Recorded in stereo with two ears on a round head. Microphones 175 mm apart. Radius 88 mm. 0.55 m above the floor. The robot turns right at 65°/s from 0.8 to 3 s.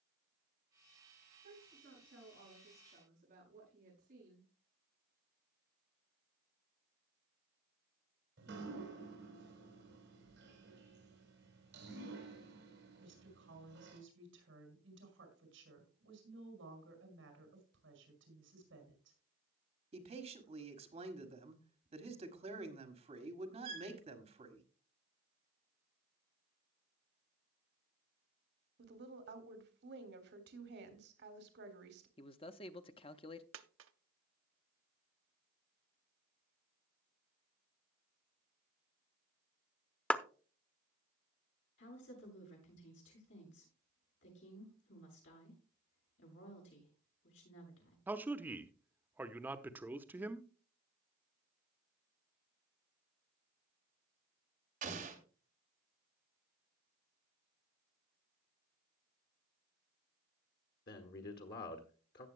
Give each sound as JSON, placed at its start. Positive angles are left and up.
{"t": 1.4, "sound": "a woman speaking", "azimuth_deg": -145, "distance_m": 8.5}
{"t": 8.4, "sound": "dripping", "side_deg": -60, "distance_m": 3.5}
{"t": 13.0, "sound": "a woman speaking", "side_deg": -70, "distance_m": 5.0}
{"t": 19.9, "sound": "a man speaking", "side_deg": -35, "distance_m": 1.5}
{"t": 23.6, "sound": "a violin", "side_deg": -35, "distance_m": 7.0}
{"t": 28.8, "sound": "a woman speaking", "side_deg": -60, "distance_m": 1.6}
{"t": 32.2, "sound": "a man speaking", "side_deg": 30, "distance_m": 0.7}
{"t": 33.5, "sound": "a dropped coin", "side_deg": -70, "distance_m": 0.7}
{"t": 40.1, "sound": "a clap", "side_deg": 5, "distance_m": 0.6}
{"t": 41.8, "sound": "a woman speaking", "side_deg": 65, "distance_m": 6.5}
{"t": 48.1, "sound": "a man speaking", "side_deg": -10, "distance_m": 0.7}
{"t": 54.8, "sound": "an explosion", "side_deg": -40, "distance_m": 2.0}
{"t": 60.9, "sound": "a man speaking", "side_deg": 55, "distance_m": 1.2}